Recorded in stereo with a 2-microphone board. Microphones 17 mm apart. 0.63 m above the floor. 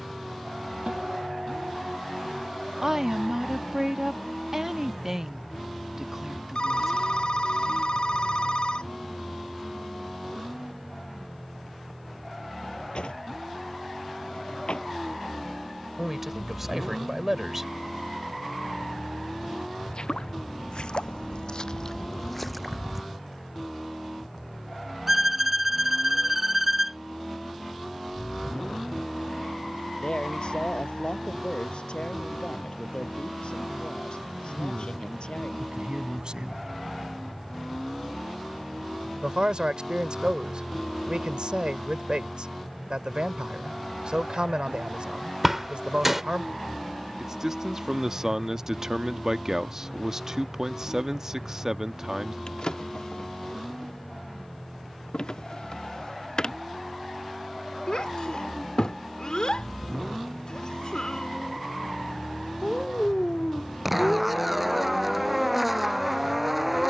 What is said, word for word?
"I am not afraid of anything," declared the weasel. Only to think of ciphering by letters. There he saw a flock of birds tearing his garment with their beaks and claws, snatching and tearing. You can hear them, Sam. So far as our experience goes, we can say, with Bates, that the vampire, so common on the Amazon, is the most harmful. Its distance from the sun, as determined by Gauss, was two point seven six seven times.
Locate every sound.
0.9 s a guitar: 65° right (ahead or behind)
2.8 s a woman speaking: 25° right (ahead or behind)
6.5 s a phone ringing: 70° left (ahead or behind)
12.6 s a drawer: 85° left
16.0 s a man speaking: 20° right (ahead or behind)
19.8 s footsteps: 55° left (ahead or behind); by 23.0 s 10° right (ahead or behind)
25.1 s a violin: 15° right (ahead or behind)
30.0 s a man speaking: 70° left (ahead or behind)
34.6 s a man speaking: 60° right (ahead or behind)
39.2 s a man speaking: 70° right (ahead or behind)
45.4 s a door slam: 20° right (ahead or behind)
47.2 s a man speaking: 35° right (ahead or behind)
52.5 s a drawer: 50° left (ahead or behind)
57.9 s a child speaking: 55° left (ahead or behind)
63.9 s a zipper: 10° right (ahead or behind)